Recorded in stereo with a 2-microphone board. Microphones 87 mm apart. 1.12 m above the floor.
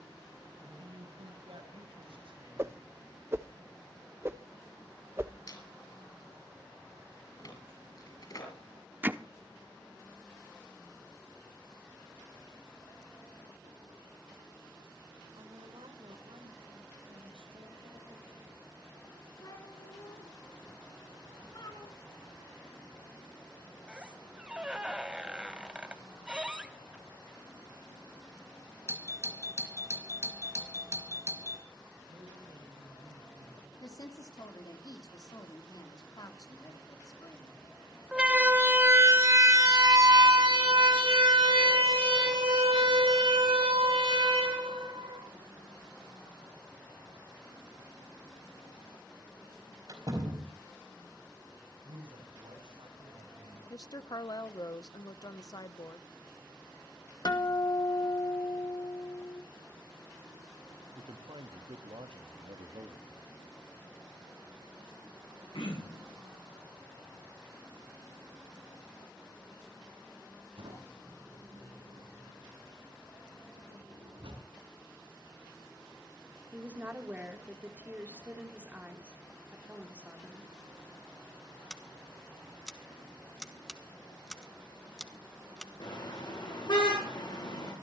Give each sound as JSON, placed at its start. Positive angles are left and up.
{"t": 0.6, "sound": "a man speaking", "side_deg": -85, "distance_m": 7.0}
{"t": 2.6, "sound": "a whoosh", "side_deg": -25, "distance_m": 0.6}
{"t": 5.5, "sound": "a squeak", "side_deg": 45, "distance_m": 6.5}
{"t": 9.0, "sound": "hammering", "side_deg": -20, "distance_m": 0.8}
{"t": 15.3, "sound": "a woman speaking", "side_deg": -85, "distance_m": 4.0}
{"t": 19.4, "sound": "a cat meowing", "side_deg": 50, "distance_m": 4.5}
{"t": 23.9, "sound": "a squeak", "side_deg": -10, "distance_m": 1.4}
{"t": 28.9, "sound": "a doorbell", "side_deg": -35, "distance_m": 2.0}
{"t": 32.1, "sound": "a man speaking", "side_deg": -80, "distance_m": 6.0}
{"t": 33.8, "sound": "a woman speaking", "side_deg": 45, "distance_m": 3.0}
{"t": 38.1, "sound": "a siren", "side_deg": -10, "distance_m": 2.5}
{"t": 49.9, "sound": "a door slam", "side_deg": -45, "distance_m": 5.0}
{"t": 51.9, "sound": "a man speaking", "side_deg": -85, "distance_m": 7.0}
{"t": 53.7, "sound": "a woman speaking", "side_deg": 50, "distance_m": 0.7}
{"t": 57.2, "sound": "a guitar", "side_deg": 55, "distance_m": 2.0}
{"t": 61.0, "sound": "a man speaking", "side_deg": -75, "distance_m": 1.3}
{"t": 65.5, "sound": "throat clearing", "side_deg": 75, "distance_m": 7.5}
{"t": 70.6, "sound": "a sliding door", "side_deg": -75, "distance_m": 7.5}
{"t": 76.5, "sound": "a woman speaking", "side_deg": -20, "distance_m": 3.0}
{"t": 81.7, "sound": "scissors", "side_deg": 5, "distance_m": 1.6}
{"t": 85.8, "sound": "a car horn", "side_deg": 55, "distance_m": 10.0}